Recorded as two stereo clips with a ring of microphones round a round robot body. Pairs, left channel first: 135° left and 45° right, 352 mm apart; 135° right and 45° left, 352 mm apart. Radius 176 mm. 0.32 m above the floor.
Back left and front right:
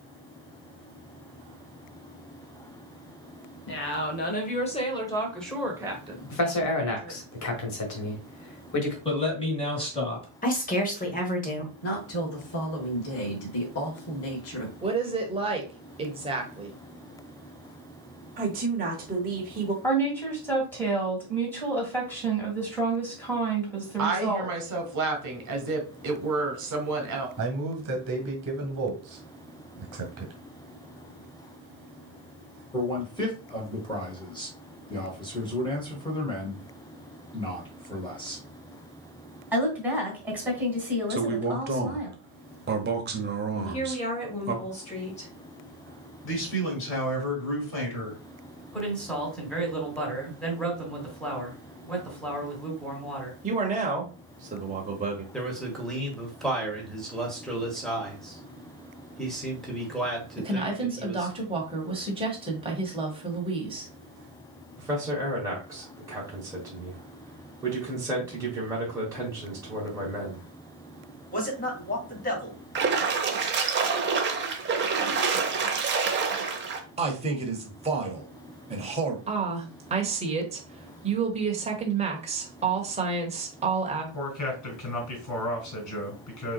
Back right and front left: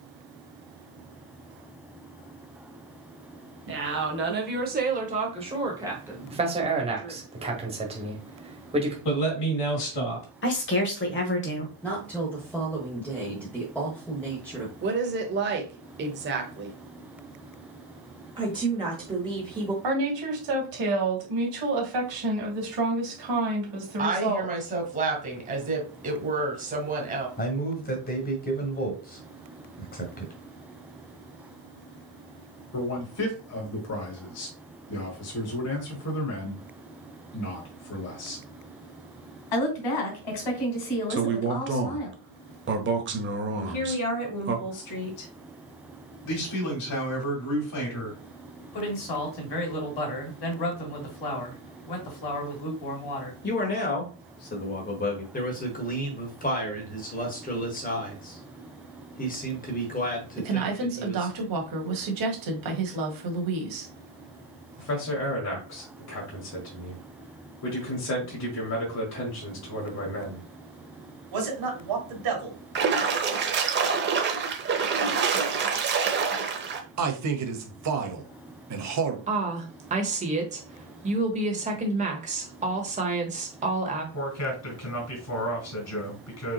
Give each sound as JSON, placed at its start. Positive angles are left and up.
{"t": 3.7, "sound": "a woman speaking", "azimuth_deg": 90, "distance_m": 1.7}
{"t": 6.3, "sound": "a man speaking", "azimuth_deg": 115, "distance_m": 1.6}
{"t": 9.1, "sound": "a man speaking", "azimuth_deg": -150, "distance_m": 2.5}
{"t": 10.4, "sound": "a woman speaking", "azimuth_deg": -170, "distance_m": 1.4}
{"t": 11.8, "sound": "a woman speaking", "azimuth_deg": 140, "distance_m": 1.3}
{"t": 14.8, "sound": "a woman speaking", "azimuth_deg": 15, "distance_m": 1.0}
{"t": 18.4, "sound": "a woman speaking", "azimuth_deg": -15, "distance_m": 1.2}
{"t": 19.8, "sound": "a woman speaking", "azimuth_deg": 50, "distance_m": 2.5}
{"t": 24.0, "sound": "a woman speaking", "azimuth_deg": -20, "distance_m": 1.7}
{"t": 27.4, "sound": "a man speaking", "azimuth_deg": -80, "distance_m": 1.5}
{"t": 32.7, "sound": "a man speaking", "azimuth_deg": -155, "distance_m": 1.5}
{"t": 39.5, "sound": "a woman speaking", "azimuth_deg": -130, "distance_m": 2.5}
{"t": 41.1, "sound": "a man speaking", "azimuth_deg": 5, "distance_m": 1.1}
{"t": 43.5, "sound": "a woman speaking", "azimuth_deg": -155, "distance_m": 2.0}
{"t": 46.2, "sound": "a man speaking", "azimuth_deg": -170, "distance_m": 2.5}
{"t": 48.7, "sound": "a man speaking", "azimuth_deg": -135, "distance_m": 2.5}
{"t": 53.4, "sound": "a man speaking", "azimuth_deg": -95, "distance_m": 1.0}
{"t": 55.3, "sound": "a man speaking", "azimuth_deg": -140, "distance_m": 1.4}
{"t": 60.4, "sound": "a woman speaking", "azimuth_deg": 30, "distance_m": 1.7}
{"t": 64.8, "sound": "a man speaking", "azimuth_deg": -125, "distance_m": 1.7}
{"t": 71.3, "sound": "a man speaking", "azimuth_deg": 70, "distance_m": 2.5}
{"t": 72.8, "sound": "a splash", "azimuth_deg": 0, "distance_m": 0.9}
{"t": 77.0, "sound": "a man speaking", "azimuth_deg": 25, "distance_m": 1.3}
{"t": 79.3, "sound": "a woman speaking", "azimuth_deg": 5, "distance_m": 1.0}
{"t": 84.1, "sound": "a man speaking", "azimuth_deg": 180, "distance_m": 2.5}